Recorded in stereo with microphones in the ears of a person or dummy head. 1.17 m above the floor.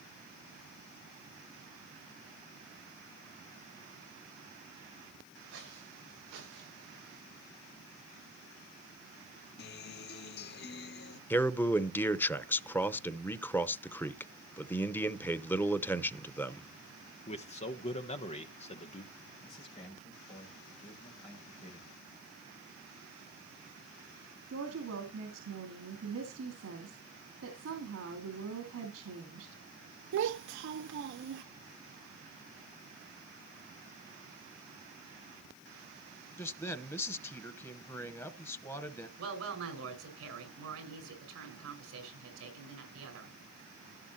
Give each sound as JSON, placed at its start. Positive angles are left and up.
{"t": 5.5, "sound": "footsteps", "side_deg": -65, "distance_m": 9.0}
{"t": 9.6, "sound": "a guitar", "side_deg": 55, "distance_m": 1.0}
{"t": 11.3, "sound": "a man speaking", "side_deg": 10, "distance_m": 0.7}
{"t": 17.3, "sound": "a man speaking", "side_deg": 35, "distance_m": 0.9}
{"t": 19.4, "sound": "a man speaking", "side_deg": 35, "distance_m": 5.5}
{"t": 24.5, "sound": "a woman speaking", "side_deg": -80, "distance_m": 3.0}
{"t": 30.1, "sound": "a child speaking", "side_deg": -70, "distance_m": 0.9}
{"t": 36.4, "sound": "a man speaking", "side_deg": 10, "distance_m": 0.9}
{"t": 39.2, "sound": "a woman speaking", "side_deg": -80, "distance_m": 5.0}